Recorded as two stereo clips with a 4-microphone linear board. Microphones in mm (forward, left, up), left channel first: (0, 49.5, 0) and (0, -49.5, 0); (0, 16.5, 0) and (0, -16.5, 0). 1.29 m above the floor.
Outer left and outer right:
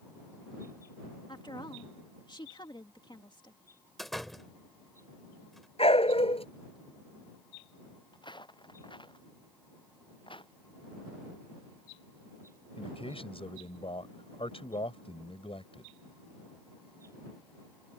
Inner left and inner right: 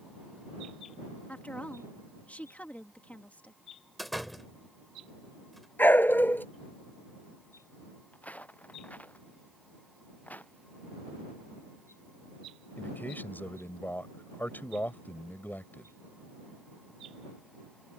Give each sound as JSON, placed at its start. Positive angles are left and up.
{"t": 1.3, "sound": "a woman speaking", "side_deg": 50}
{"t": 4.0, "sound": "a door slam", "side_deg": 0}
{"t": 5.8, "sound": "a dog barking", "side_deg": 80}
{"t": 8.1, "sound": "footsteps", "side_deg": 50}
{"t": 12.8, "sound": "a man speaking", "side_deg": 70}